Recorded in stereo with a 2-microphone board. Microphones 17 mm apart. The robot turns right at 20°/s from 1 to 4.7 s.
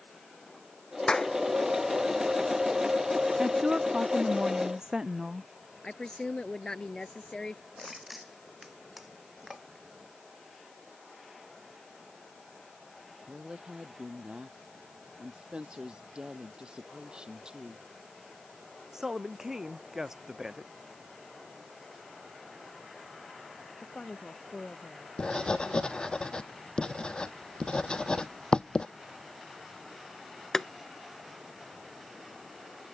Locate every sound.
1.1 s a clap: 50° left (ahead or behind); by 1.3 s 45° left (ahead or behind)
3.4 s a woman speaking: 65° right (ahead or behind); by 5.5 s 40° right (ahead or behind)
5.8 s a woman speaking: 45° left (ahead or behind)
7.8 s crushing: 10° right (ahead or behind)
13.3 s a woman speaking: 60° right (ahead or behind)
18.9 s a man speaking: 30° right (ahead or behind)
23.8 s a woman speaking: 80° left
25.2 s writing: 70° left (ahead or behind)
30.5 s boiling: 30° left (ahead or behind)